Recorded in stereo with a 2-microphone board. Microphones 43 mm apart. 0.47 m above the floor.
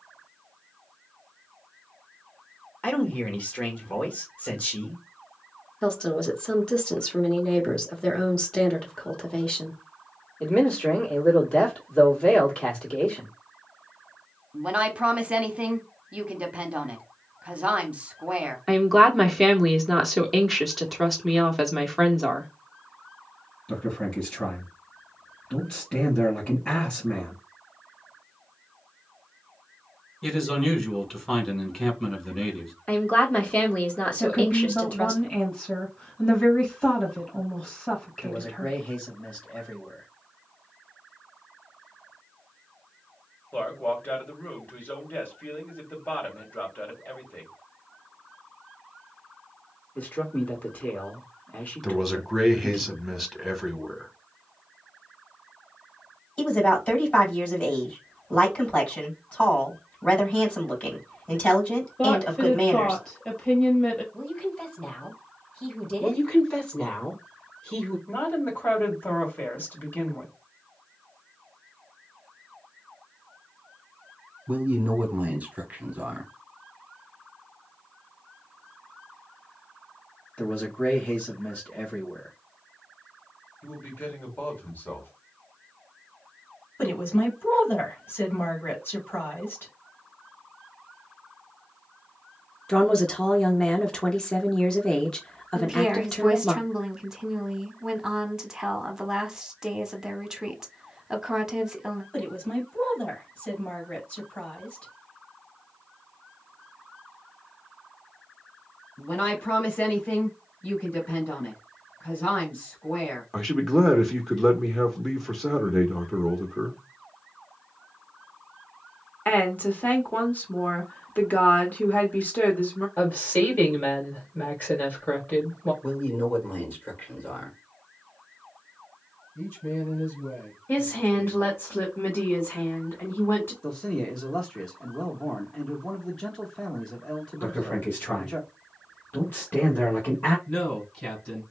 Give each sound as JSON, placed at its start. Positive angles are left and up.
{"t": 2.8, "sound": "a man speaking", "side_deg": 30, "distance_m": 1.2}
{"t": 5.8, "sound": "a woman speaking", "side_deg": 20, "distance_m": 1.1}
{"t": 10.4, "sound": "a man speaking", "side_deg": 25, "distance_m": 1.4}
{"t": 14.5, "sound": "a woman speaking", "side_deg": -30, "distance_m": 0.8}
{"t": 18.7, "sound": "a woman speaking", "side_deg": 0, "distance_m": 0.8}
{"t": 23.7, "sound": "a man speaking", "side_deg": 20, "distance_m": 2.5}
{"t": 30.2, "sound": "a man speaking", "side_deg": 15, "distance_m": 1.7}
{"t": 32.9, "sound": "a woman speaking", "side_deg": 30, "distance_m": 1.3}
{"t": 34.2, "sound": "a woman speaking", "side_deg": 20, "distance_m": 3.0}
{"t": 38.2, "sound": "a man speaking", "side_deg": 35, "distance_m": 3.0}
{"t": 43.5, "sound": "a man speaking", "side_deg": 50, "distance_m": 1.6}
{"t": 50.0, "sound": "a man speaking", "side_deg": 35, "distance_m": 1.3}
{"t": 51.8, "sound": "a man speaking", "side_deg": 5, "distance_m": 1.2}
{"t": 56.4, "sound": "a woman speaking", "side_deg": 30, "distance_m": 2.5}
{"t": 62.0, "sound": "a woman speaking", "side_deg": 15, "distance_m": 2.5}
{"t": 64.1, "sound": "a woman speaking", "side_deg": 20, "distance_m": 3.0}
{"t": 66.0, "sound": "a woman speaking", "side_deg": 25, "distance_m": 3.0}
{"t": 68.1, "sound": "a woman speaking", "side_deg": 45, "distance_m": 1.8}
{"t": 74.5, "sound": "a man speaking", "side_deg": -35, "distance_m": 1.2}
{"t": 80.4, "sound": "a man speaking", "side_deg": 40, "distance_m": 3.0}
{"t": 83.6, "sound": "a man speaking", "side_deg": 50, "distance_m": 1.6}
{"t": 86.8, "sound": "a woman speaking", "side_deg": 55, "distance_m": 2.0}
{"t": 92.7, "sound": "a woman speaking", "side_deg": 15, "distance_m": 0.7}
{"t": 95.5, "sound": "a woman speaking", "side_deg": -10, "distance_m": 0.9}
{"t": 102.1, "sound": "a woman speaking", "side_deg": 30, "distance_m": 3.0}
{"t": 109.0, "sound": "a woman speaking", "side_deg": 40, "distance_m": 2.5}
{"t": 113.3, "sound": "a man speaking", "side_deg": 5, "distance_m": 0.8}
{"t": 119.2, "sound": "a woman speaking", "side_deg": 40, "distance_m": 1.2}
{"t": 123.0, "sound": "a woman speaking", "side_deg": 40, "distance_m": 2.5}
{"t": 125.8, "sound": "a man speaking", "side_deg": 35, "distance_m": 2.0}
{"t": 129.3, "sound": "a man speaking", "side_deg": 45, "distance_m": 3.5}
{"t": 130.7, "sound": "a woman speaking", "side_deg": 55, "distance_m": 1.5}
{"t": 133.6, "sound": "a man speaking", "side_deg": 15, "distance_m": 0.9}
{"t": 137.4, "sound": "a man speaking", "side_deg": 55, "distance_m": 1.9}
{"t": 140.5, "sound": "a man speaking", "side_deg": 25, "distance_m": 3.0}